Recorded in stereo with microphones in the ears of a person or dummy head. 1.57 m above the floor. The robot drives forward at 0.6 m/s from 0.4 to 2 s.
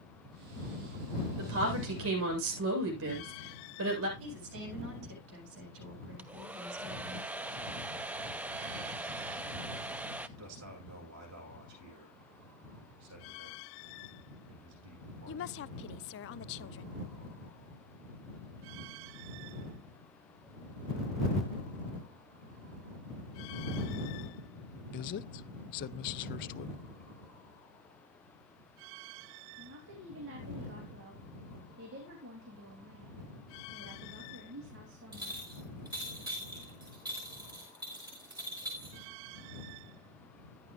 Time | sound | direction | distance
1.4 | a woman speaking | 70° right (ahead or behind) | 8 m
4.2 | a woman speaking | 75° right (ahead or behind) | 9 m
6.2 | a hair dryer | 5° right (ahead or behind) | 0.6 m
10.4 | a man speaking | 90° right | 8 m
15.3 | a woman speaking | 70° left (ahead or behind) | 0.8 m
24.9 | a man speaking | 55° left (ahead or behind) | 0.5 m
29.6 | a woman speaking | 70° right (ahead or behind) | 3 m
35.1 | a clink | 25° right (ahead or behind) | 3.5 m